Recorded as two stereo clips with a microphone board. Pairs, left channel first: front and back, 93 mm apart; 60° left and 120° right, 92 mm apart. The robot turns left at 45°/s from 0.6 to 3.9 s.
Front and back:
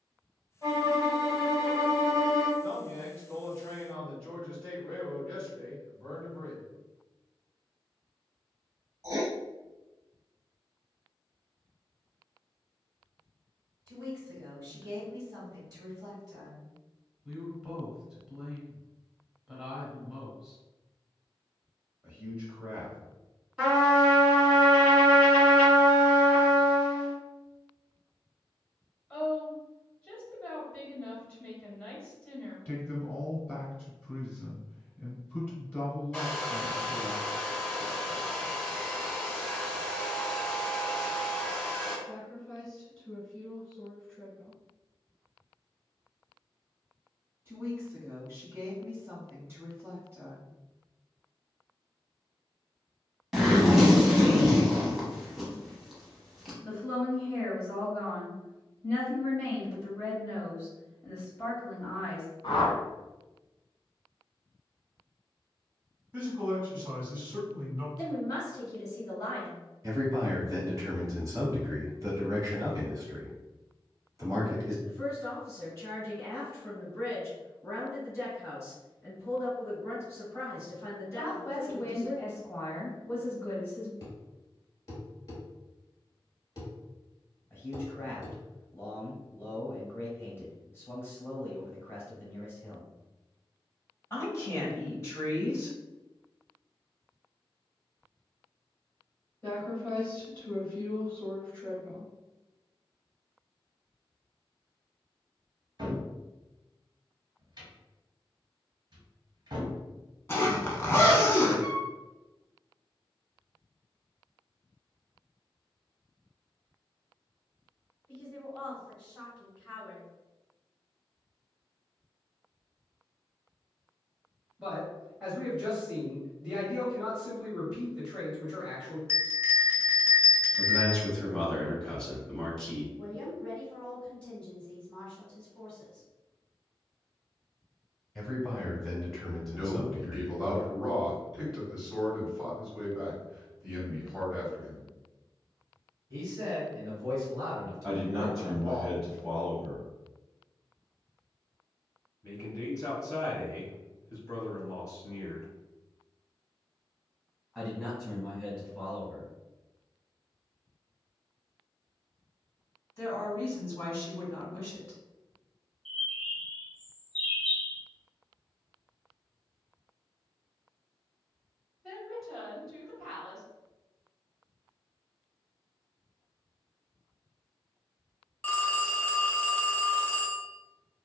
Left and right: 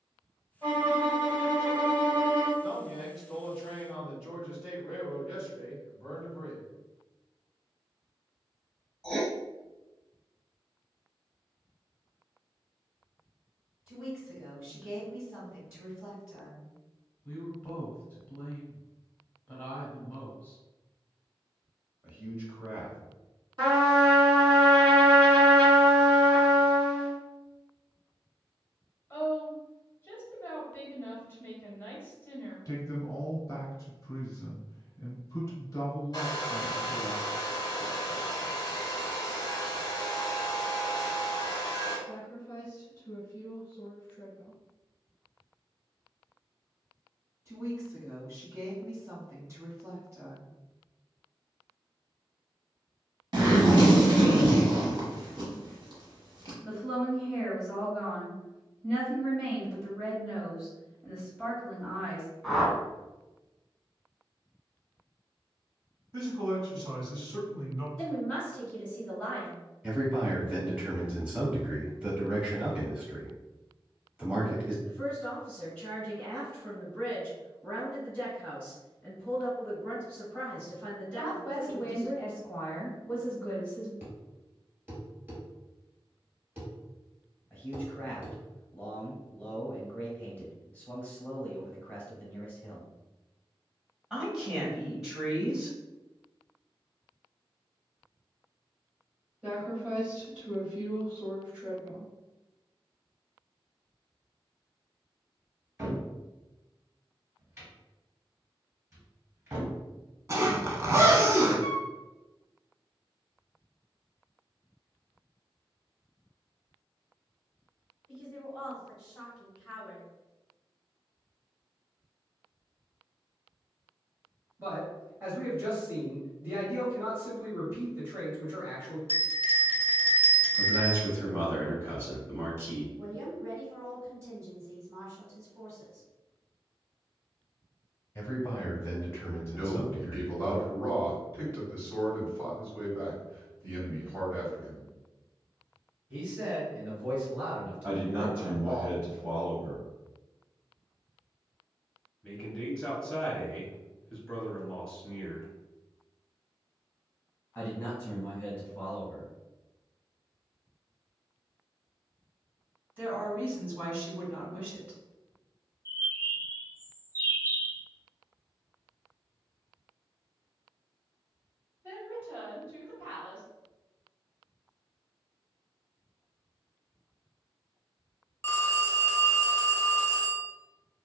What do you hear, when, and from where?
0.6 s a violin: straight ahead, 1.7 m; by 2.5 s 85° right, 1.7 m
2.6 s a man speaking: 5° left, 1.5 m; by 6.7 s 50° right, 1.5 m
9.0 s writing: 140° left, 0.7 m
13.9 s a woman speaking: 170° right, 1.7 m
17.2 s a woman speaking: 105° left, 0.9 m
22.0 s a man speaking: 140° right, 0.9 m
23.6 s a trumpet: 105° right, 1.9 m
29.1 s a woman speaking: 55° left, 0.9 m
32.6 s a man speaking: 50° left, 1.0 m
36.1 s a hair dryer: 75° left, 1.0 m
42.1 s a woman speaking: 70° left, 1.4 m
47.5 s a woman speaking: 140° right, 1.2 m
53.3 s a zipper: 95° right, 0.9 m
56.6 s a woman speaking: 30° right, 1.7 m
62.4 s a whoosh: 25° right, 0.7 m
66.1 s a man speaking: 120° right, 1.6 m
68.0 s a woman speaking: 20° right, 1.4 m
69.8 s a man speaking: 170° left, 1.2 m
74.8 s a woman speaking: straight ahead, 1.2 m
81.2 s a woman speaking: 5° left, 0.9 m
84.0 s a thud: 50° right, 1.5 m
87.5 s a man speaking: 5° left, 0.9 m
94.1 s a woman speaking: 40° right, 1.3 m
99.4 s a woman speaking: 55° right, 1.3 m
105.8 s a cupboard door: 165° right, 1.4 m
110.3 s a zipper: 65° right, 0.5 m
111.6 s a flute: 110° right, 1.3 m
118.1 s a woman speaking: 40° right, 1.5 m
124.6 s a man speaking: 115° right, 1.0 m
129.1 s a bell: 120° right, 0.6 m
130.6 s a man speaking: 80° right, 1.2 m
132.9 s a woman speaking: 75° right, 1.6 m
138.2 s a man speaking: 80° left, 1.0 m
139.5 s a man speaking: 100° right, 1.3 m
146.1 s a man speaking: 175° right, 1.6 m
147.8 s a man speaking: 85° right, 1.1 m
152.2 s a man speaking: 20° right, 1.2 m
157.6 s a man speaking: 70° left, 1.4 m
163.0 s a woman speaking: 50° right, 1.8 m
165.8 s a bird: 85° right, 0.9 m
171.8 s a woman speaking: 90° right, 1.3 m
178.4 s a phone ringing: 50° left, 0.5 m